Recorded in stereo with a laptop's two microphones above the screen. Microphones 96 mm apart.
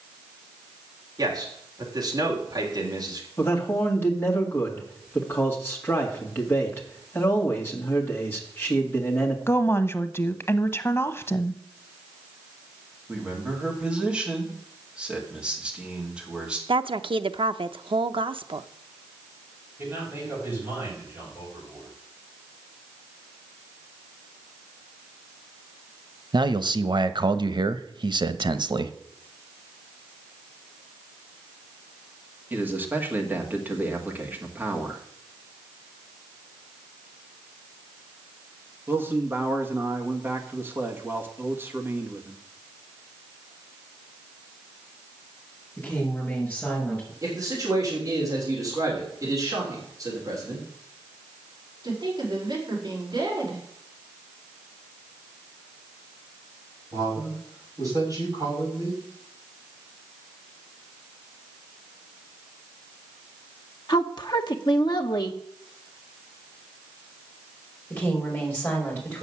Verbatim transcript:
For that horn did never good, but caused strife and debate, and always in her days she had been an enemy. Go, Monsieur Duke, and return often. Remember her position, said Missus Dean to her. That's Rakhi the Prophet's whole gospel. He did not make up his mind to jump overboard. Now you'll see why I called you here, he said tensely. It is especially adapted to the application of power. Wilson, Bowers, and I went back for the sledge whilst Oates remained with him. The king remained silent. If the situation is as you describe it, it is shocking, said the president. To think of the vicar being dead. Father, was that you calling me? How perfectly lovely. The king remained silent between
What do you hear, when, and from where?
1.2 s a man speaking: 45° right (ahead or behind), 3 m
3.4 s a man speaking: 25° left (ahead or behind), 2 m
9.5 s a woman speaking: 25° left (ahead or behind), 0.9 m
13.1 s a man speaking: 10° right (ahead or behind), 2.5 m
16.7 s a woman speaking: 65° right (ahead or behind), 0.6 m
19.8 s a man speaking: 20° right (ahead or behind), 7.5 m
26.3 s a man speaking: 55° right (ahead or behind), 0.9 m
32.5 s a man speaking: 20° right (ahead or behind), 1.6 m
38.9 s a man speaking: 25° right (ahead or behind), 1.5 m
45.8 s a woman speaking: 20° left (ahead or behind), 5.5 m
47.2 s a man speaking: 35° right (ahead or behind), 3.5 m
51.8 s a woman speaking: 50° right (ahead or behind), 4 m
56.9 s a man speaking: 30° right (ahead or behind), 7.5 m
63.9 s a woman speaking: 45° left (ahead or behind), 1.0 m
67.9 s a woman speaking: 20° left (ahead or behind), 4 m